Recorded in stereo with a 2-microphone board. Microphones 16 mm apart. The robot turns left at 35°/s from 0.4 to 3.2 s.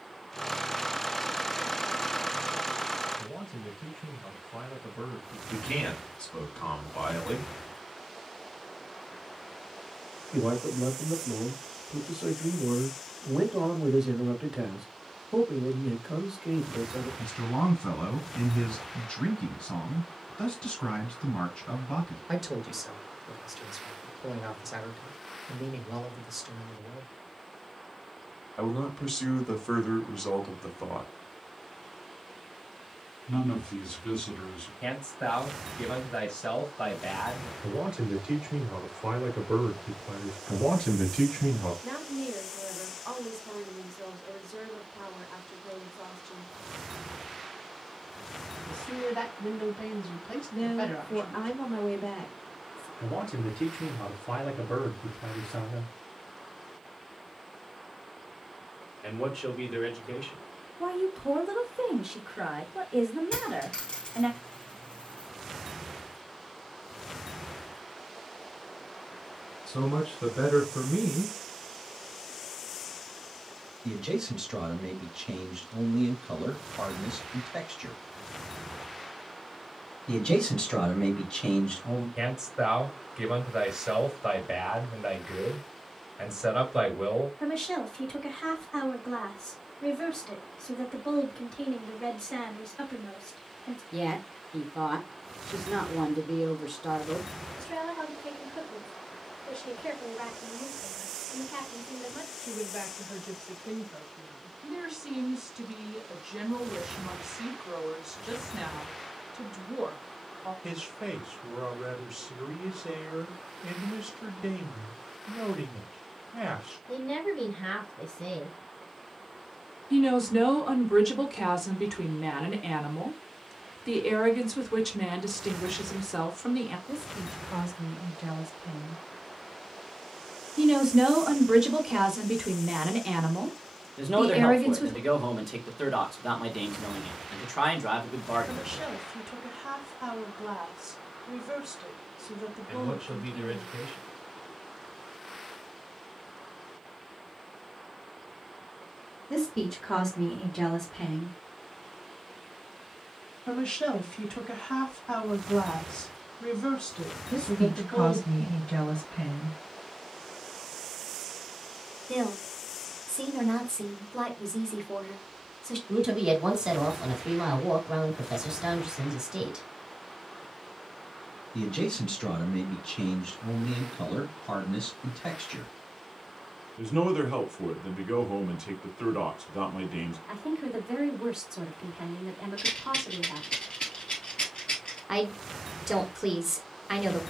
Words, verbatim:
Watson, you're teaching me how to fly like a bird. You can't, spoke Tom quietly. He wiped the blood from the floor, put the surgery in order, and went on with his interrupted task, hoping that he had come scatheless out of Mister Longfellow, in his drinking song, thus describes the March of Bucky. I told you so, the Westerns were pulling out this advertisement and leaning well over the stern of the wheel. I will not pursue the further result of the thought. None of these visitors. Canst thou give unto thyself thy badge? I want him to teach me how to fly like a bird, he declares. I want him to teach me how. Mountaineers, however, always find in themselves a reserve of power after great exhaustion. The sooner that window pane is replaced, the better option. Well, I'm on my way back. I want him to teach me how to fly like a bird, replied Usanga. And what shall be their education? Why, you poor little thing, she cried. What is the matter? And I... So much the better for me. The adjacent strata may be changed only in color, hardness, and texture. The adjacent strata may be changed only... Canst thou give unto thyself thy bad and thy good, and set up thy will? From a shelf he took a half-hour glass, reversed it so that the bulb containing the red sand was uppermost, and... Yet, he thought, she's not one to be over-startled. Estrella held a plate and cooked, which she had carefully wrapped in the newspaper, and the captain seemed at much... She went back to her gypsy kinfolk now. There seems to be a general wish among seed growers just now to dwarf. His face wore a rather serious air, and Mister Damon, noting it, asked, They've never been half, they say. He knows no unbridgeable chasm between man and animal. The arrogance with which man distinguishes himself from the animal. This speech caused me a jealous pain. He knows no unbridgeable chasm between man and animal. There's no the other help for it than to go home and take the third ox without my dames knowing it, and to try and drive a good bargain. From the shelf, he took a half-hour glass, reversed it so that the bulb... And what shall be their education? This speech caused me a jealous pang. From a shelf, he took a half-hour glass, reversed it. This speech caused me a jealous pang. Still, seen or not seen, flight was easy for her. So Rouletabille had once set off on a three-mile walk round Professor Stangerson's estate. The adjacent strata may be changed only in color, hardness, and texture. There's no other help for it than to go home and take the third ox without my dames. I think her the very worst sort of companion that Emma could possibly have. I don't, please. I know the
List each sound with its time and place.
3.2 s a man speaking: 60° left (ahead or behind), 2 m
5.5 s a man speaking: 65° left (ahead or behind), 2.5 m
10.3 s a man speaking: 30° right (ahead or behind), 1.2 m
17.2 s a man speaking: 70° left (ahead or behind), 3 m
22.3 s a man speaking: centre (ahead or behind), 1.0 m
28.6 s a man speaking: 30° left (ahead or behind), 1.2 m
33.3 s a man speaking: 65° left (ahead or behind), 3 m
34.8 s a man speaking: 65° left (ahead or behind), 2 m
37.6 s a man speaking: 35° right (ahead or behind), 1.1 m
40.5 s a man speaking: 65° left (ahead or behind), 1.9 m
41.8 s a woman speaking: 20° left (ahead or behind), 1.3 m
48.7 s a woman speaking: 55° left (ahead or behind), 2.5 m
50.5 s a woman speaking: 40° left (ahead or behind), 1.1 m
53.0 s a man speaking: 60° left (ahead or behind), 2.5 m
59.0 s a man speaking: 25° left (ahead or behind), 1.5 m
60.8 s a woman speaking: 20° right (ahead or behind), 0.8 m
63.3 s a dropped coin: 60° left (ahead or behind), 2 m
69.7 s a man speaking: 35° left (ahead or behind), 1.3 m
73.8 s a man speaking: 35° right (ahead or behind), 1.3 m
80.1 s a man speaking: 55° left (ahead or behind), 2.5 m
82.2 s a man speaking: 25° right (ahead or behind), 1.6 m
87.4 s a woman speaking: 40° left (ahead or behind), 1.8 m
93.9 s a woman speaking: 15° left (ahead or behind), 0.9 m
97.6 s a woman speaking: 65° left (ahead or behind), 3 m
102.4 s a woman speaking: 50° left (ahead or behind), 2.0 m
104.6 s a woman speaking: 20° right (ahead or behind), 1.0 m
110.6 s a man speaking: 10° right (ahead or behind), 0.9 m
116.9 s a woman speaking: 60° left (ahead or behind), 2 m
119.9 s a woman speaking: 15° left (ahead or behind), 0.8 m
126.9 s a woman speaking: 25° right (ahead or behind), 0.9 m
130.6 s a woman speaking: 25° right (ahead or behind), 0.9 m
134.0 s a man speaking: 15° left (ahead or behind), 1.1 m
138.5 s a woman speaking: 20° right (ahead or behind), 1.0 m
142.7 s a man speaking: 25° right (ahead or behind), 1.6 m
149.3 s a woman speaking: 25° left (ahead or behind), 1.3 m
153.5 s a woman speaking: 60° left (ahead or behind), 1.8 m
157.3 s a woman speaking: 60° left (ahead or behind), 2 m
162.1 s a woman speaking: 30° left (ahead or behind), 1.2 m
165.9 s a woman speaking: 40° right (ahead or behind), 1.4 m
171.5 s a man speaking: 50° left (ahead or behind), 2 m
176.8 s a man speaking: 30° right (ahead or behind), 1.1 m
180.3 s a woman speaking: 30° right (ahead or behind), 1.0 m
182.6 s a rattle: 80° left, 1.5 m
185.1 s a woman speaking: 15° right (ahead or behind), 0.8 m